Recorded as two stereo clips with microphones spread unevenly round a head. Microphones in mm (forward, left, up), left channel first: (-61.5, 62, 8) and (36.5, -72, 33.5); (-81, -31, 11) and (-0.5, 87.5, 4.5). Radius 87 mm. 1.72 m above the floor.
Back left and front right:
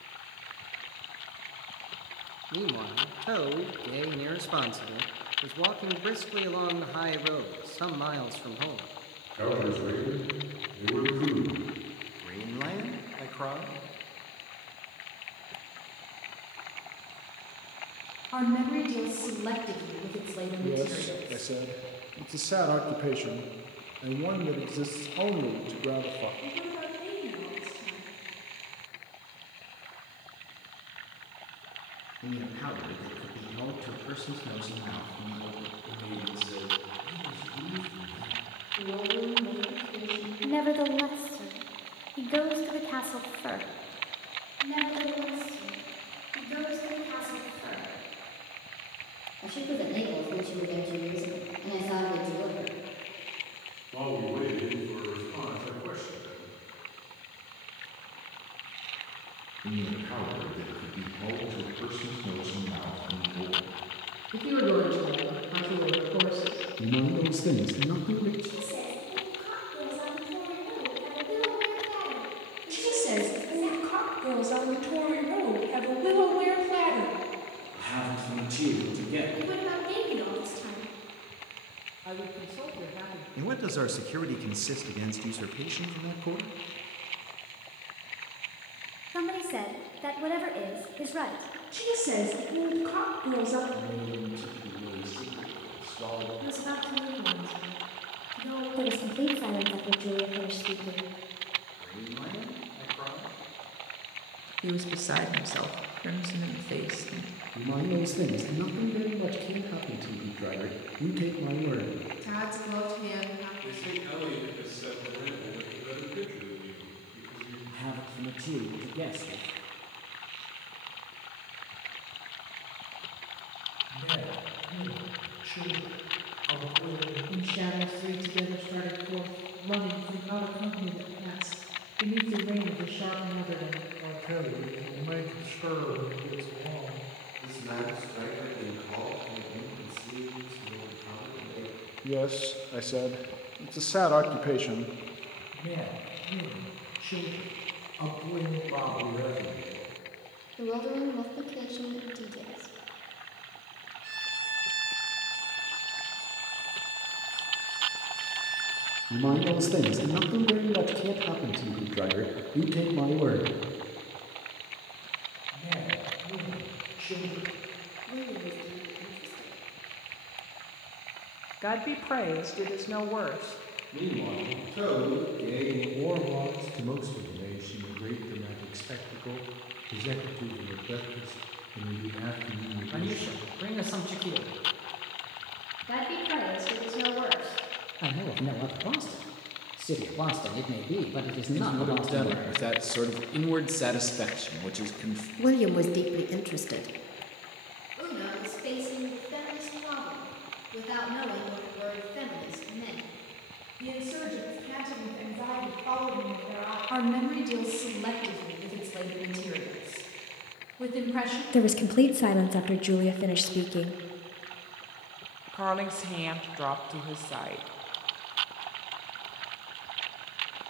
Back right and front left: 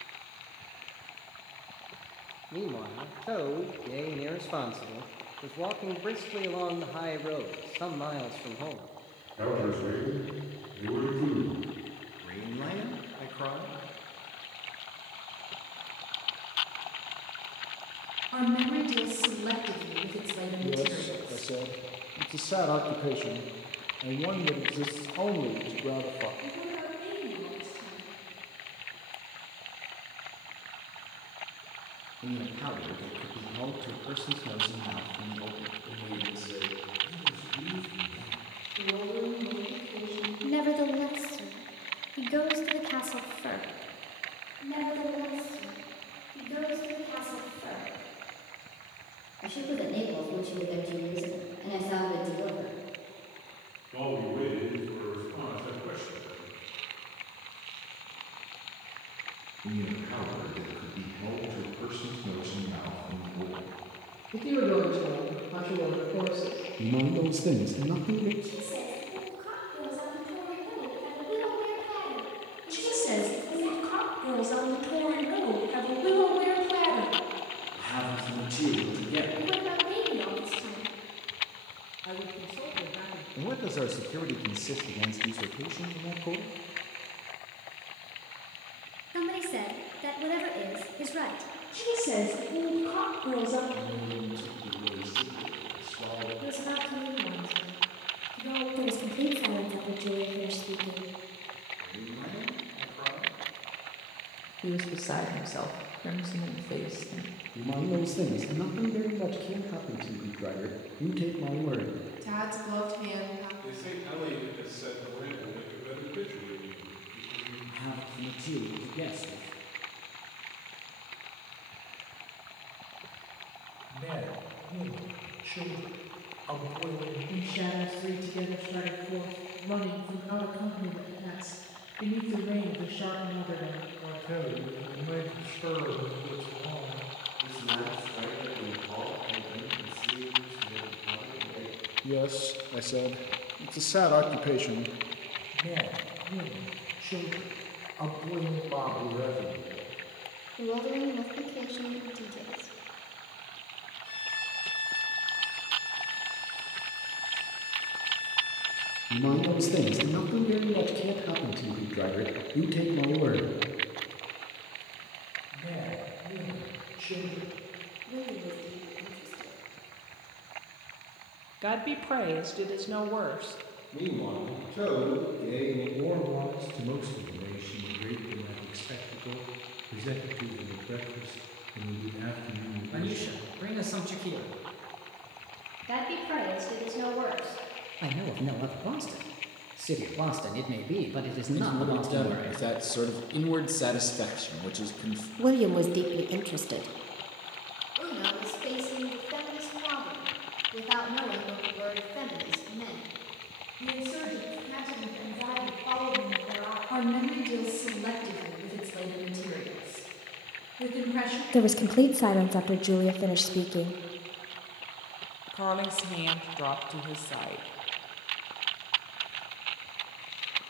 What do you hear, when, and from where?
2.5 s a man speaking: 40° right, 0.5 m
9.4 s a man speaking: 5° right, 4.5 m
12.2 s a man speaking: 145° right, 1.2 m
18.3 s a woman speaking: 45° left, 2 m
20.6 s a man speaking: 70° right, 0.7 m
26.4 s a woman speaking: 50° left, 2.5 m
32.2 s a man speaking: 110° left, 1.2 m
35.8 s a man speaking: 165° left, 3.5 m
38.8 s a woman speaking: 45° left, 4.5 m
40.4 s a woman speaking: 150° right, 1.2 m
44.6 s a woman speaking: 70° right, 4 m
49.4 s a woman speaking: 165° right, 3 m
53.9 s a man speaking: 20° left, 4.5 m
59.6 s a man speaking: 15° left, 1.7 m
64.3 s a woman speaking: 60° right, 1.8 m
66.8 s a man speaking: 95° left, 0.8 m
68.4 s a woman speaking: 5° right, 4.5 m
72.7 s a woman speaking: 100° right, 2 m
77.7 s a man speaking: 80° right, 3.5 m
79.3 s a woman speaking: 25° right, 2 m
82.0 s a woman speaking: 110° right, 1.0 m
83.4 s a man speaking: 50° right, 0.6 m
89.1 s a woman speaking: 20° left, 0.9 m
91.7 s a woman speaking: 65° right, 1.0 m
93.7 s a man speaking: 25° left, 2.5 m
96.4 s a woman speaking: 85° right, 3 m
98.8 s a woman speaking: 40° left, 1.3 m
101.8 s a man speaking: 45° left, 2 m
104.6 s a woman speaking: 60° right, 0.8 m
107.5 s a man speaking: 35° right, 1.2 m
112.2 s a woman speaking: 90° left, 2.0 m
113.6 s a man speaking: 15° right, 4 m
117.7 s a man speaking: 95° right, 0.7 m
123.9 s a man speaking: 130° left, 2.5 m
127.3 s a woman speaking: 95° right, 1.1 m
134.0 s a man speaking: 80° right, 1.4 m
137.4 s a man speaking: 5° right, 3 m
142.0 s a man speaking: 150° right, 0.7 m
145.5 s a man speaking: 135° left, 1.8 m
150.6 s a woman speaking: 160° right, 1.4 m
154.0 s a violin: 20° right, 4.5 m
159.1 s a man speaking: 130° right, 1.3 m
165.5 s a man speaking: 30° left, 4 m
168.1 s a woman speaking: 75° left, 2 m
171.6 s a woman speaking: 50° left, 0.6 m
173.9 s a man speaking: 75° right, 2.5 m
175.9 s a man speaking: 20° left, 1.0 m
182.9 s a man speaking: 25° left, 1.3 m
185.9 s a woman speaking: 80° left, 2 m
188.0 s a man speaking: 60° left, 0.6 m
191.5 s a man speaking: 135° right, 0.7 m
195.4 s a woman speaking: 100° left, 0.7 m
198.0 s a woman speaking: 165° left, 2.5 m
203.8 s a woman speaking: 90° right, 1.6 m
206.9 s a woman speaking: 145° right, 3 m
211.5 s a woman speaking: 170° left, 0.6 m
215.5 s a woman speaking: 125° right, 0.6 m